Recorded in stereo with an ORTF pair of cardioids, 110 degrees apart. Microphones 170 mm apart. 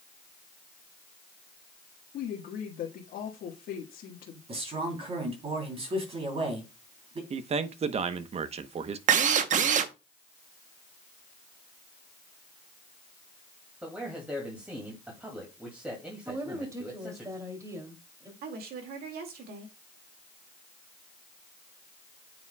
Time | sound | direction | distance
2.1 | a woman speaking | 65° left | 1.6 m
4.5 | a man speaking | 35° right | 3 m
7.3 | a man speaking | 40° right | 0.9 m
9.1 | a drill | 50° right | 0.9 m
13.8 | a man speaking | 10° right | 2 m
16.2 | a woman speaking | 20° right | 2.5 m
18.4 | a woman speaking | 65° right | 2 m